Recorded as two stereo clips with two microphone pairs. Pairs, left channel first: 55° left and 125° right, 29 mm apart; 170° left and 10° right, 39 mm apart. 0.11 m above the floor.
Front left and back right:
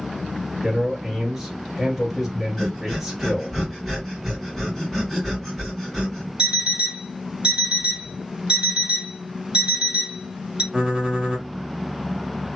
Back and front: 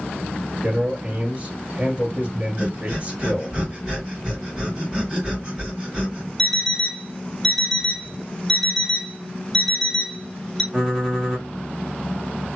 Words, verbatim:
General Ames handled his men with great skill.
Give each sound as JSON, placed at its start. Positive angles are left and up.
{"t": 0.6, "sound": "a man speaking", "azimuth_deg": -55, "distance_m": 1.4}
{"t": 2.6, "sound": "breathing", "azimuth_deg": -30, "distance_m": 1.8}
{"t": 6.4, "sound": "an alarm clock", "azimuth_deg": -115, "distance_m": 0.7}
{"t": 10.7, "sound": "typing on a keyboard", "azimuth_deg": -80, "distance_m": 1.6}